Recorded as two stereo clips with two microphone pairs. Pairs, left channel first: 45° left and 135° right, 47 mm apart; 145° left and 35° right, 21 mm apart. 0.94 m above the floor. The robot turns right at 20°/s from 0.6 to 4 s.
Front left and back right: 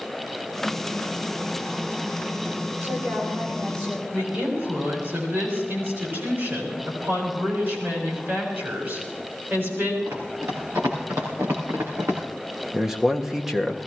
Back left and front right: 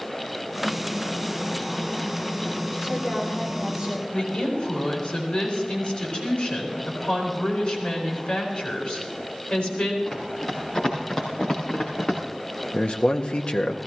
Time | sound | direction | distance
2.8 | a woman speaking | 110° right | 8.5 m
4.1 | a woman speaking | 165° right | 6.5 m
10.1 | running footsteps | 140° right | 6 m
12.7 | a man speaking | 145° left | 1.3 m